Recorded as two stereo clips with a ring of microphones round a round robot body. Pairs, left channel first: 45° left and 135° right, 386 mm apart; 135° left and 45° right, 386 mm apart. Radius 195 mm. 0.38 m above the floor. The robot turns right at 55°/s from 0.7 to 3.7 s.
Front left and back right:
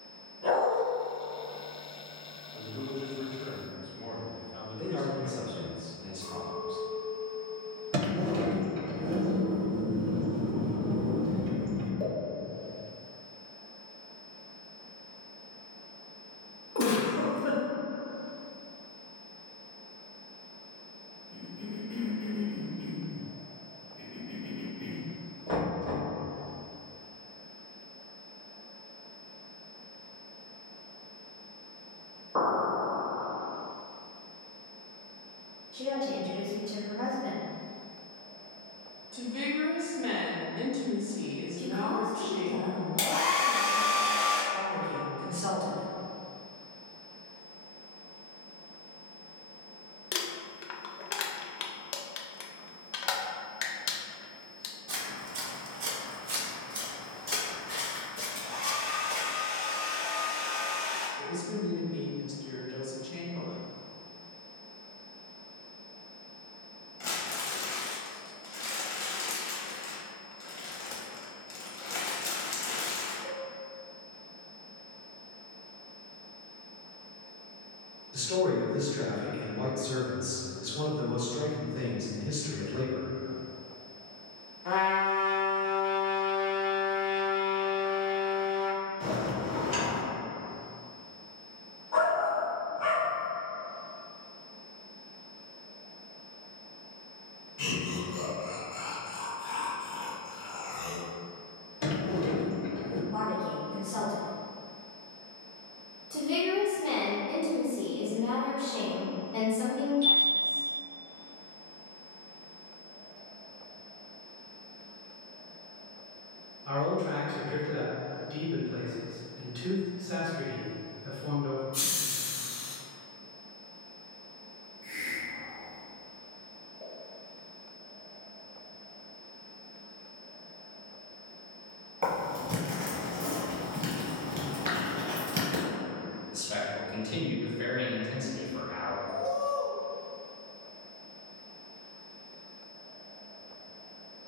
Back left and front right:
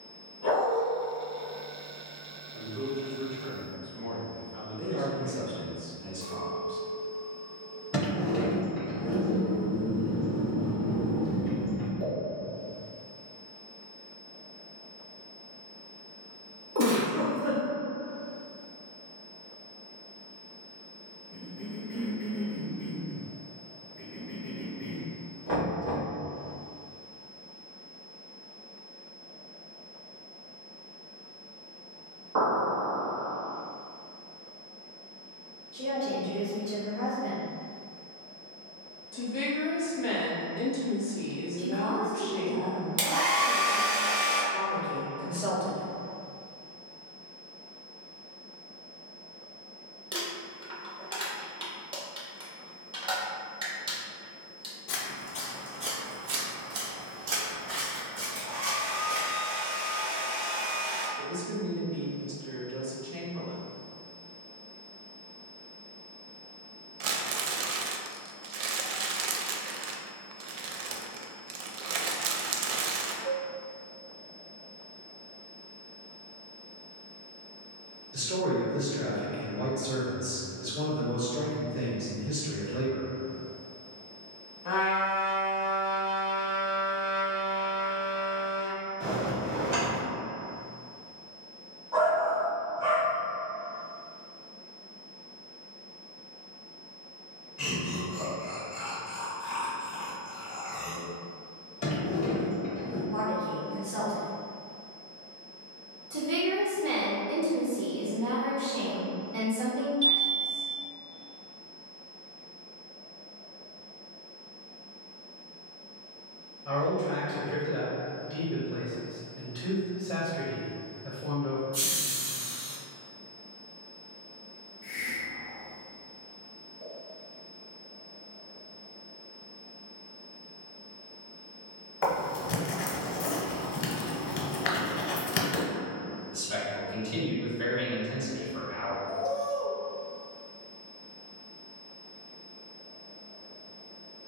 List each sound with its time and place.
0.4 s a dog barking: 170° left, 1.6 m; by 0.8 s 175° left, 1.6 m
2.5 s a man speaking: 80° right, 1.2 m; by 5.8 s 15° right, 1.2 m
4.8 s a man speaking: 55° right, 0.8 m
6.2 s a clink: 55° right, 1.6 m
7.9 s a sliding door: 135° right, 0.6 m
12.0 s a pop: 30° left, 1.1 m
16.8 s a giggle: 10° right, 0.9 m
21.3 s a cough: 175° left, 1.1 m
25.5 s knocking: 65° right, 1.3 m
32.4 s an explosion: 55° right, 0.8 m
35.7 s a woman speaking: 85° right, 1.2 m
39.1 s a woman speaking: 170° left, 1.0 m
41.6 s a woman speaking: 15° left, 1.0 m
43.0 s a hair dryer: 35° right, 0.9 m
44.5 s a woman speaking: 125° right, 1.0 m
50.1 s crumpling: 35° left, 0.6 m
54.9 s footsteps: 170° left, 0.6 m; by 59.3 s 60° right, 2.5 m
58.4 s a hair dryer: 45° right, 1.8 m
61.2 s a woman speaking: 45° right, 1.5 m
67.0 s crumpling: 35° right, 0.5 m
73.2 s dishes clattering: 60° right, 1.1 m
78.1 s a man speaking: 5° right, 1.5 m
84.7 s a trumpet: 95° left, 0.7 m
89.0 s a bell: 15° right, 1.3 m
91.9 s a shout: 35° left, 1.0 m
97.6 s laughter: 40° left, 1.5 m
101.8 s a sliding door: 65° left, 1.1 m
103.1 s a woman speaking: 95° right, 1.6 m
106.1 s a woman speaking: 20° right, 0.9 m
110.0 s a chime: 85° right, 1.7 m
116.7 s a man speaking: 140° right, 1.0 m
121.7 s laughter: 20° right, 1.5 m
124.8 s a hiss: 150° left, 0.7 m
126.8 s a pop: 20° right, 1.6 m
132.0 s writing: 155° left, 0.9 m
136.3 s a man speaking: 10° right, 1.8 m
139.1 s a bird: 115° left, 0.8 m